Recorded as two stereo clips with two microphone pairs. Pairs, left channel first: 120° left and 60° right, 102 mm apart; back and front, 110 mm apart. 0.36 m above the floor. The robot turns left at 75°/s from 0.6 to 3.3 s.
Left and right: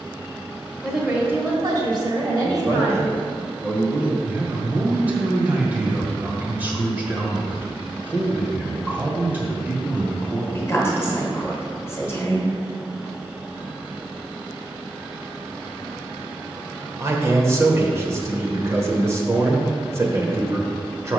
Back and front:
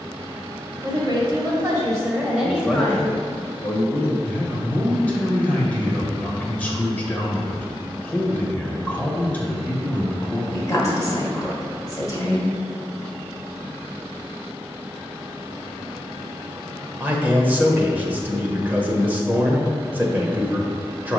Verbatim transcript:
With a great deal of pleasure, sir, at any Well, time. oh, then a momentary idea of knocking Scrooge down would holding him and calling to the people in the court. We've got to decide quick, said Teddy. I am so anxious to meet your cousin, Miss Thorne, said Betty Cooper, trying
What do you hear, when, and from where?
0.8 s a woman speaking: 30° left, 1.6 m; by 3.2 s 145° right, 1.6 m
2.4 s a man speaking: 60° right, 1.1 m; by 4.1 s 130° right, 1.1 m
4.2 s a man speaking: 120° right, 1.3 m
10.5 s a woman speaking: 160° left, 1.6 m
17.0 s a man speaking: 55° right, 0.9 m